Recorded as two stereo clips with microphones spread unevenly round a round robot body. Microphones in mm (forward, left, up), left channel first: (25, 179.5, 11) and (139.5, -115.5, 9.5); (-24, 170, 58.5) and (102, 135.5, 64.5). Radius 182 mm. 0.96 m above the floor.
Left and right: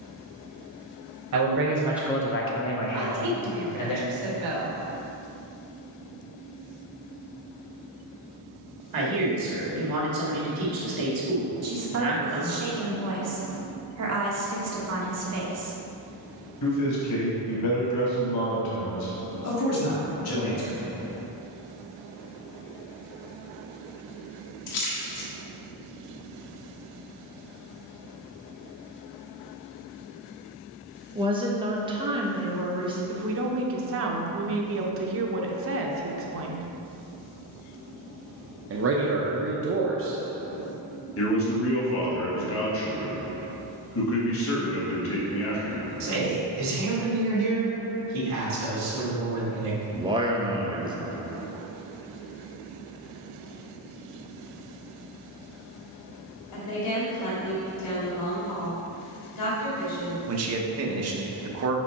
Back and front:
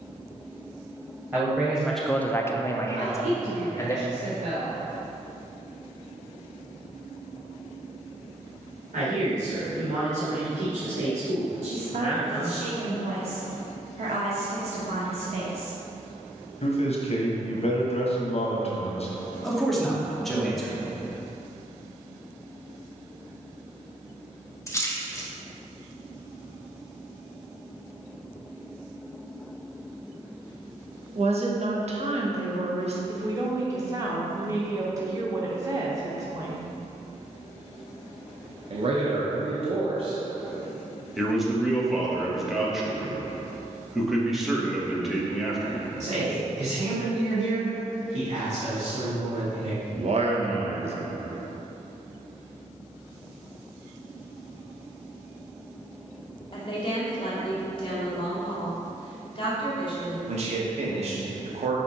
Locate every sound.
1.3 s a man speaking: 90° right, 1.0 m; by 3.9 s 100° left, 2 m
2.9 s a woman speaking: 60° right, 1.4 m
8.9 s a man speaking: 55° right, 2 m
11.6 s a woman speaking: 45° right, 1.6 m
16.6 s a man speaking: 140° left, 1.3 m
19.4 s a man speaking: 75° left, 2.5 m
24.7 s a splash: 95° left, 1.6 m
31.1 s a woman speaking: straight ahead, 1.3 m
33.1 s a woman speaking: 75° right, 0.8 m
38.7 s a man speaking: 40° right, 0.8 m
41.2 s a man speaking: 75° left, 1.7 m
46.0 s a man speaking: 50° right, 2.0 m
49.9 s a man speaking: 5° left, 1.2 m
56.5 s a woman speaking: 120° left, 2 m
60.3 s a man speaking: 40° right, 1.1 m